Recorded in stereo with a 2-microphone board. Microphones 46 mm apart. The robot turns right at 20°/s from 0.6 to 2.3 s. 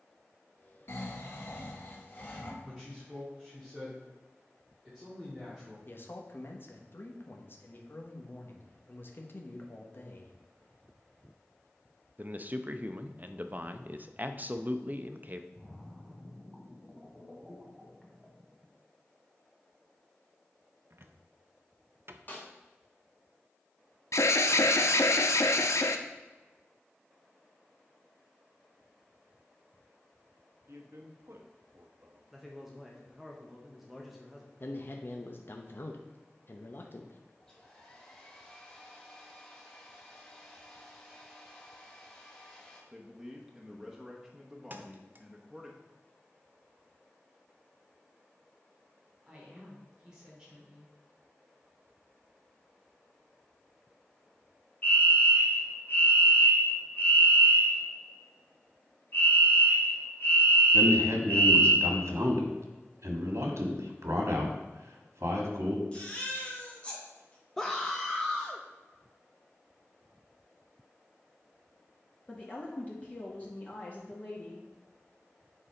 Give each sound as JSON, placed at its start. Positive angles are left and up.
{"t": 0.9, "sound": "snoring", "side_deg": 65, "distance_m": 1.8}
{"t": 2.6, "sound": "a man speaking", "side_deg": -15, "distance_m": 2.5}
{"t": 5.8, "sound": "a man speaking", "side_deg": 45, "distance_m": 1.1}
{"t": 12.2, "sound": "a man speaking", "side_deg": -35, "distance_m": 0.5}
{"t": 15.6, "sound": "a splash", "side_deg": 0, "distance_m": 1.8}
{"t": 20.9, "sound": "a cupboard door", "side_deg": -55, "distance_m": 0.5}
{"t": 22.3, "sound": "a snare drum", "side_deg": 35, "distance_m": 2.0}
{"t": 24.1, "sound": "an alarm", "side_deg": 80, "distance_m": 0.6}
{"t": 30.7, "sound": "a man speaking", "side_deg": -60, "distance_m": 1.3}
{"t": 32.3, "sound": "a man speaking", "side_deg": -5, "distance_m": 1.0}
{"t": 34.6, "sound": "a man speaking", "side_deg": 45, "distance_m": 0.7}
{"t": 37.4, "sound": "a hair dryer", "side_deg": 15, "distance_m": 2.0}
{"t": 42.9, "sound": "a man speaking", "side_deg": -5, "distance_m": 0.9}
{"t": 44.7, "sound": "a thud", "side_deg": -40, "distance_m": 0.6}
{"t": 49.3, "sound": "a woman speaking", "side_deg": -15, "distance_m": 3.0}
{"t": 54.8, "sound": "a fire alarm", "side_deg": 40, "distance_m": 2.5}
{"t": 60.7, "sound": "a man speaking", "side_deg": -75, "distance_m": 1.6}
{"t": 65.9, "sound": "a baby crying", "side_deg": 25, "distance_m": 2.0}
{"t": 67.6, "sound": "a scream", "side_deg": 10, "distance_m": 0.7}
{"t": 72.3, "sound": "a woman speaking", "side_deg": 30, "distance_m": 1.1}